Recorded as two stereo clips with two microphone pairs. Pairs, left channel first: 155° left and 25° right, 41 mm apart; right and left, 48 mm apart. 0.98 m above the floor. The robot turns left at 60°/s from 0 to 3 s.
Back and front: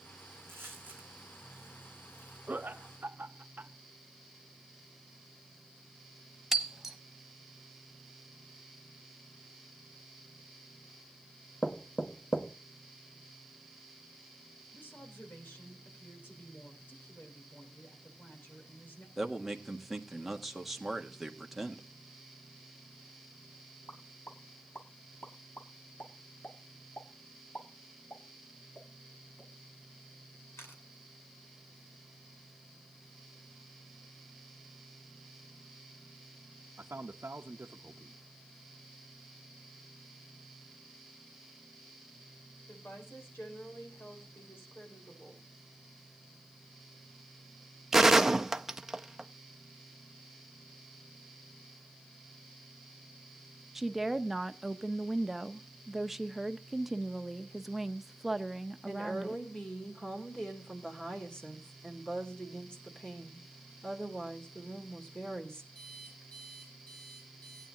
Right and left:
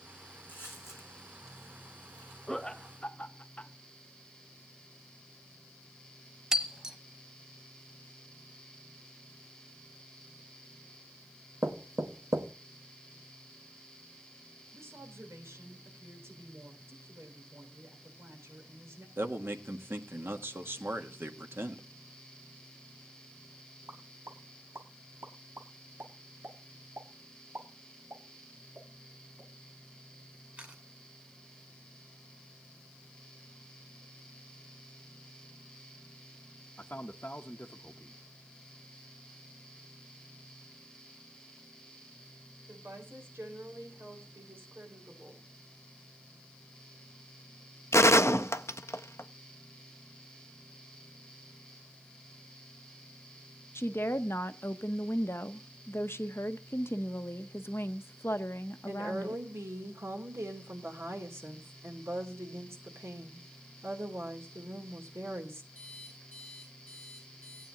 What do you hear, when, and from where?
0.3 s footsteps: 30° right, 3.5 m; by 2.4 s 165° right, 4 m
2.5 s laughter: 5° right, 0.6 m; by 3.7 s 35° right, 0.6 m
6.5 s breaking glass: 35° left, 0.8 m
11.6 s knocking: 90° left, 1.3 m
14.7 s a woman speaking: 115° left, 3.5 m
19.2 s a man speaking: 60° left, 1.4 m
23.9 s a pop: 120° left, 1.6 m
30.6 s a camera shutter: 155° left, 2 m
36.8 s a man speaking: 35° right, 0.7 m
42.7 s a woman speaking: 135° left, 4.5 m
47.9 s a gunshot: 110° right, 0.5 m
53.8 s a woman speaking: 115° right, 0.8 m
58.9 s a woman speaking: 85° left, 3 m
65.8 s an alarm clock: 155° right, 8 m